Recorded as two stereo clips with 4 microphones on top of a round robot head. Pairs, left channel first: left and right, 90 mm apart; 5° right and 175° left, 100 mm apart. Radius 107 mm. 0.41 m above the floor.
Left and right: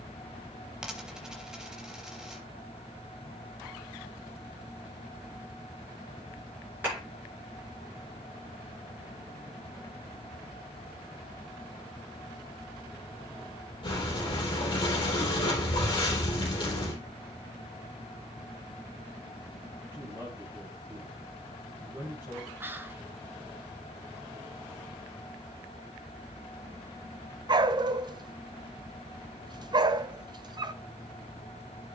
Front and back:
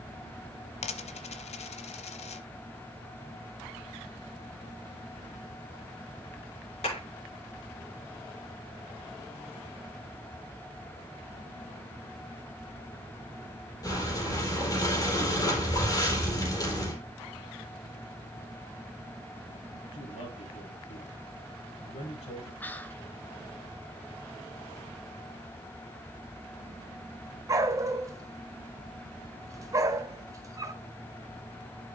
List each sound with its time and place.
0.8 s a dropped coin: 5° right, 0.7 m
6.8 s a clap: 15° right, 8 m
13.8 s breathing: 45° left, 3.5 m
19.9 s a man speaking: 30° right, 8 m
22.6 s whispering: 55° right, 1.0 m
27.5 s a dog barking: 130° right, 0.8 m